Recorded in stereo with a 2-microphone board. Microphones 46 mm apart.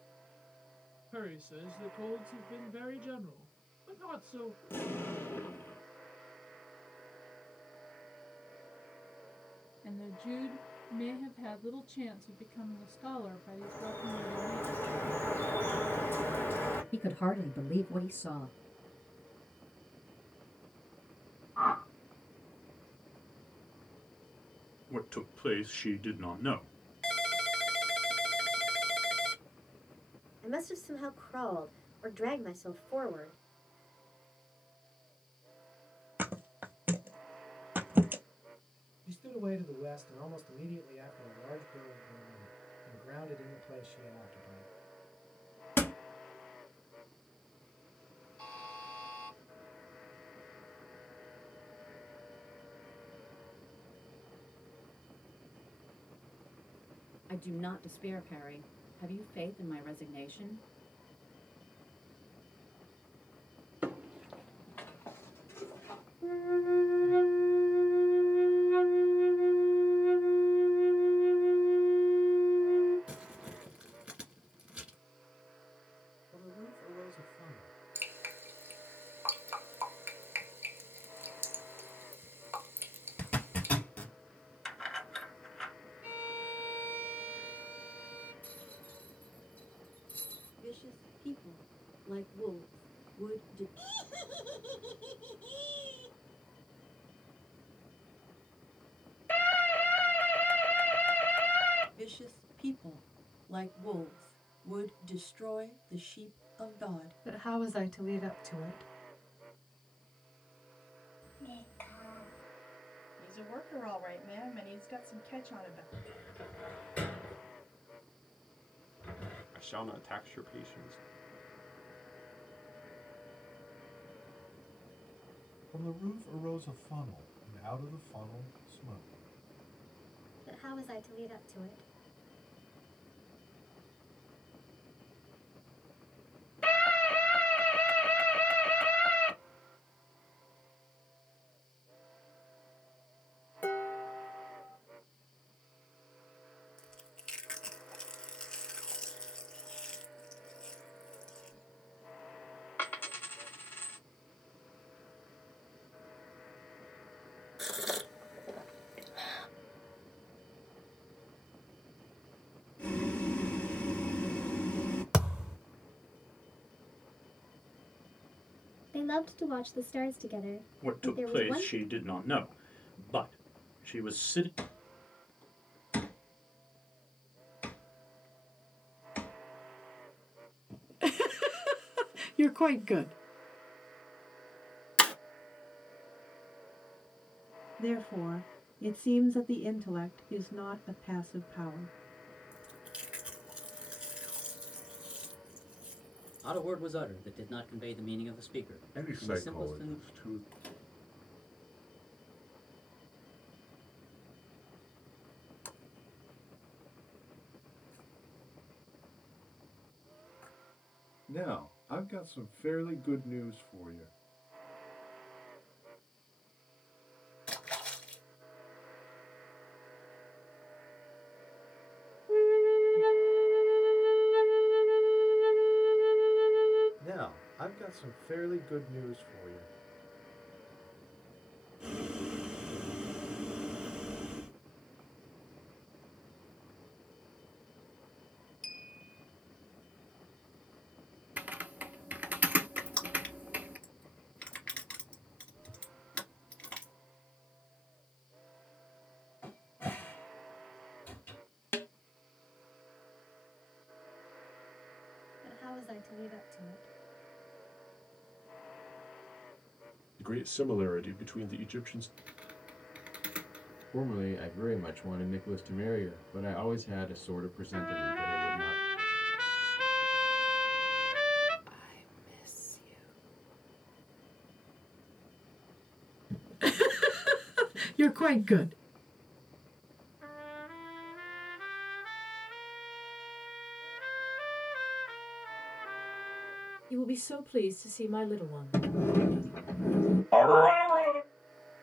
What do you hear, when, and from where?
1.1 s a woman speaking: 25° right (ahead or behind), 1.1 m
4.6 s an explosion: 60° left (ahead or behind), 1.0 m
9.8 s a woman speaking: 10° left (ahead or behind), 1.5 m
13.6 s dripping: 55° left (ahead or behind), 1.6 m
16.9 s a woman speaking: 50° left (ahead or behind), 2.5 m
21.6 s a whoosh: 30° left (ahead or behind), 1.4 m
24.9 s a man speaking: 25° left (ahead or behind), 1.1 m
27.0 s a ringtone: 10° left (ahead or behind), 0.6 m
30.4 s a woman speaking: 5° right (ahead or behind), 1.2 m
36.2 s a thud: 50° right (ahead or behind), 0.7 m
39.1 s a man speaking: 10° right (ahead or behind), 1.8 m
45.8 s a door slam: 60° left (ahead or behind), 1.6 m
48.4 s a buzzer: 20° left (ahead or behind), 2 m
57.3 s a woman speaking: 40° left (ahead or behind), 1.6 m
63.8 s footsteps: 40° right (ahead or behind), 0.9 m; by 66.0 s 90° left, 1.6 m
66.2 s a flute: 40° left (ahead or behind), 1.0 m
73.1 s crumpling: 25° right (ahead or behind), 1.8 m
76.3 s a man speaking: 20° right (ahead or behind), 1.5 m
78.0 s dripping: 60° right (ahead or behind), 0.6 m
83.2 s a zipper: 35° left (ahead or behind), 2.0 m
84.7 s keys jangling: 10° left (ahead or behind), 1.0 m
86.0 s a violin: 45° right (ahead or behind), 1.0 m
88.4 s a rattle: 45° left (ahead or behind), 1.5 m
90.6 s a woman speaking: 20° left (ahead or behind), 1.8 m
93.8 s laughter: 35° left (ahead or behind), 1.8 m
99.3 s a scream: 50° left (ahead or behind), 2 m
102.0 s a woman speaking: centre (ahead or behind), 1.4 m
107.2 s a woman speaking: 10° left (ahead or behind), 1.4 m
111.2 s a child speaking: 50° left (ahead or behind), 1.9 m
113.2 s a woman speaking: 30° left (ahead or behind), 2 m
115.9 s a cupboard door: 35° left (ahead or behind), 2 m
119.5 s a man speaking: 15° left (ahead or behind), 1.2 m
125.7 s a man speaking: 45° left (ahead or behind), 2 m
130.5 s a woman speaking: 5° left (ahead or behind), 1.3 m
136.6 s a scream: 25° left (ahead or behind), 1.9 m
143.6 s dishes clattering: 45° left (ahead or behind), 1.4 m
146.8 s chewing: 20° left (ahead or behind), 0.6 m
152.8 s a dropped coin: 50° left (ahead or behind), 1.7 m
157.6 s a gasp: 5° right (ahead or behind), 0.9 m
162.8 s boiling: 35° left (ahead or behind), 1.8 m
165.1 s a thud: 15° right (ahead or behind), 0.7 m
168.9 s a woman speaking: 35° left (ahead or behind), 1.5 m
170.8 s a man speaking: 35° left (ahead or behind), 1.2 m
174.6 s an alarm clock: 40° left (ahead or behind), 0.6 m
180.7 s a giggle: 10° right (ahead or behind), 0.5 m
185.0 s breaking glass: 25° left (ahead or behind), 1.0 m
187.8 s a woman speaking: 30° left (ahead or behind), 1.2 m
192.5 s chewing: 20° right (ahead or behind), 1.4 m
196.4 s a man speaking: 15° left (ahead or behind), 1.9 m
198.9 s a man speaking: 15° left (ahead or behind), 1.4 m
200.5 s a microwave: 35° left (ahead or behind), 1.8 m
205.7 s a splash: 55° left (ahead or behind), 0.5 m
211.3 s a man speaking: 45° left (ahead or behind), 1.9 m
217.5 s a splash: 25° left (ahead or behind), 0.9 m
222.3 s a flute: 35° right (ahead or behind), 0.6 m
227.0 s a man speaking: 5° right (ahead or behind), 1.2 m
231.8 s boiling: 20° right (ahead or behind), 1.1 m
238.6 s a clink: centre (ahead or behind), 1.1 m
241.4 s typing on a keyboard: 45° right (ahead or behind), 0.6 m
242.8 s crushing: 25° left (ahead or behind), 2 m
249.4 s a cupboard door: 45° left (ahead or behind), 2 m
251.7 s a snare drum: 60° left (ahead or behind), 0.5 m
255.4 s a woman speaking: centre (ahead or behind), 1.7 m
260.2 s a man speaking: 35° left (ahead or behind), 1.6 m
262.2 s typing on a keyboard: 30° right (ahead or behind), 0.7 m
263.9 s a man speaking: 55° left (ahead or behind), 2 m
267.7 s a trumpet: 15° right (ahead or behind), 1.2 m
271.7 s whispering: 35° left (ahead or behind), 2 m
276.3 s a giggle: 5° right (ahead or behind), 1.8 m
280.2 s a trumpet: 5° right (ahead or behind), 0.7 m
286.9 s a woman speaking: 50° left (ahead or behind), 1.8 m
288.7 s a sliding door: 70° left (ahead or behind), 0.9 m
290.3 s a dog barking: 20° left (ahead or behind), 1.1 m